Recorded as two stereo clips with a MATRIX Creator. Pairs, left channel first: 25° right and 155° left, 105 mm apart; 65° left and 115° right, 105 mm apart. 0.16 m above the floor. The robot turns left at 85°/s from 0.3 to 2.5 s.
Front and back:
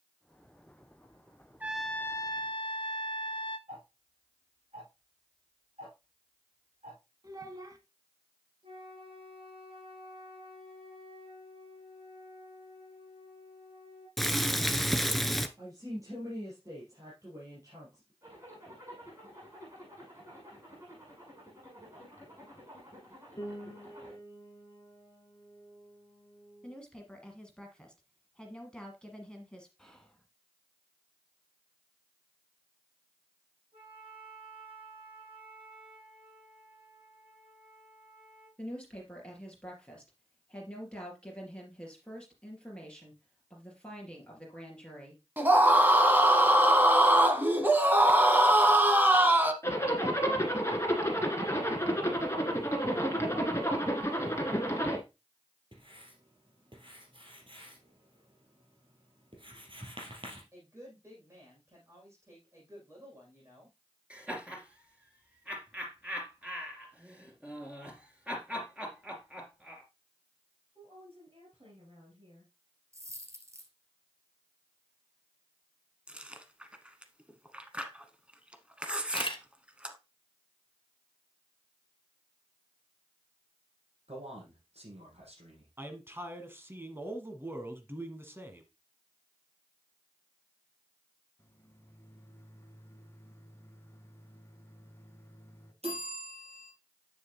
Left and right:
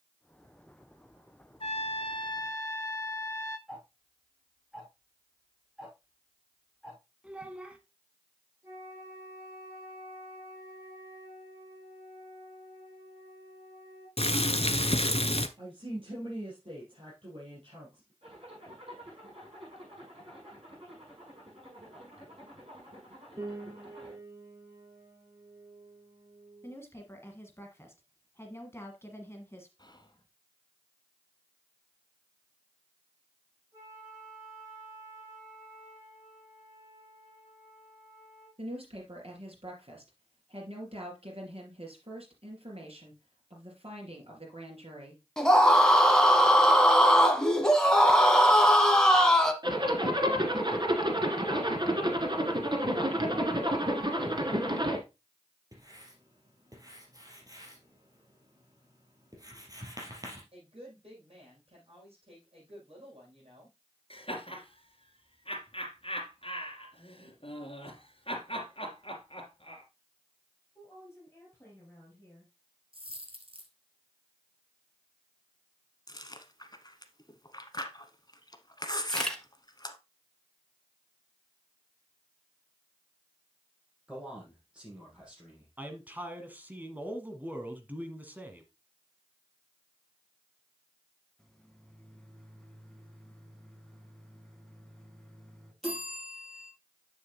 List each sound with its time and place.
1.6 s a trumpet: 85° left, 0.7 m; by 3.6 s 10° left, 0.7 m
3.7 s ticking: 160° left, 6 m
7.2 s a child speaking: 175° left, 1.1 m
8.6 s a flute: 170° right, 4 m
14.2 s boiling: 65° left, 0.6 m
15.6 s a woman speaking: 145° right, 3.5 m
18.2 s a zipper: 140° right, 6.5 m
23.4 s a piano: 75° right, 2 m
26.6 s a woman speaking: 50° left, 1.4 m
29.8 s whispering: 60° left, 1.5 m
33.7 s a flute: 175° right, 5.5 m
38.6 s a woman speaking: 100° right, 3.5 m
45.4 s a scream: 135° left, 1.0 m
49.6 s a zipper: 80° right, 1.5 m
55.7 s writing: 165° right, 3 m
60.5 s a woman speaking: 140° right, 6 m
64.1 s laughter: 80° left, 2.5 m
70.8 s a woman speaking: 135° left, 4 m
72.9 s a dropped coin: 140° right, 1.6 m
76.1 s chewing: 85° left, 0.9 m
79.1 s a camera shutter: 15° right, 1.1 m
84.1 s a man speaking: 165° left, 5 m
85.8 s a man speaking: 165° right, 1.2 m
91.4 s a microwave: 10° right, 1.2 m
95.8 s a bell: 160° left, 4.5 m